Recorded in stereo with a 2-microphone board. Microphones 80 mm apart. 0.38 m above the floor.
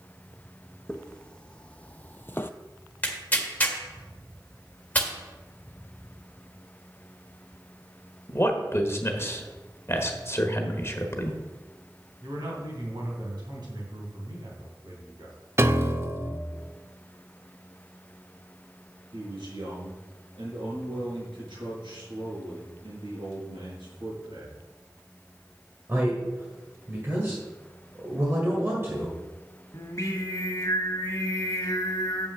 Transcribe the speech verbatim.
What business? Asked Sir Henry sharply. You are not leaving one of them at home to make room for me, Admiral. Where did you go? He was young and unwilling to trudge slowly in the old man's footpath. I... because... well, I don't want to.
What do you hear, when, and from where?
0.9 s footsteps: 10° left (ahead or behind), 1.1 m; by 2.5 s 30° left (ahead or behind), 0.5 m
3.0 s tearing paper: 20° left (ahead or behind), 1.5 m
8.3 s a man speaking: 30° left (ahead or behind), 1.2 m
12.2 s a man speaking: 65° right (ahead or behind), 3.5 m
15.6 s a piano: 35° right (ahead or behind), 0.8 m
19.1 s a man speaking: 80° right, 5 m
25.9 s a man speaking: 30° right (ahead or behind), 1.8 m
29.7 s singing: 40° left (ahead or behind), 1.1 m